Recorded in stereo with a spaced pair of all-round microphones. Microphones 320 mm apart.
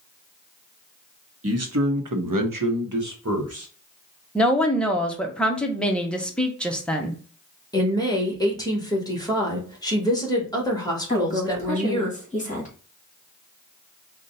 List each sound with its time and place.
1.4 s a man speaking: 45° right (ahead or behind), 0.9 m
4.3 s a woman speaking: 5° left (ahead or behind), 0.7 m
7.7 s a woman speaking: 10° left (ahead or behind), 1.4 m
11.1 s a woman speaking: 25° left (ahead or behind), 1.8 m